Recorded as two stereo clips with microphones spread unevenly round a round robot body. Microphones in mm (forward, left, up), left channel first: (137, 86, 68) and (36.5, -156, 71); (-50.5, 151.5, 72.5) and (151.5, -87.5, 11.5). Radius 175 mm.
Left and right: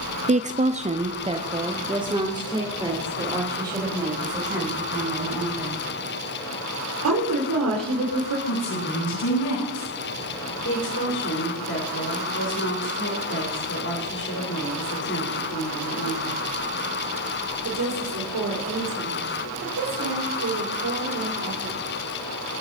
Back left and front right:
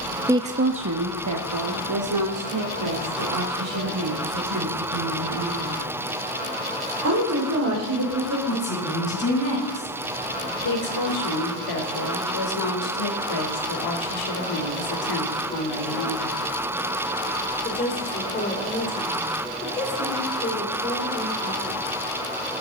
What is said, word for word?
The expulsion, therefore, was not to take place at Archbishop Haynes' attempt upon the London. I would have thought he would prefer considering to do next. The expulsion, therefore, was not to take place at Archbishop Haynes' attempt upon the London. The justice report any time, but this one we will call on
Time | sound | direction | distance
0.3 | a woman speaking | 95° right | 0.6 m
7.0 | a woman speaking | 100° right | 3.5 m
8.5 | a woman speaking | 60° left | 8.5 m
10.7 | a woman speaking | 115° left | 4 m
17.6 | a woman speaking | 160° right | 3.5 m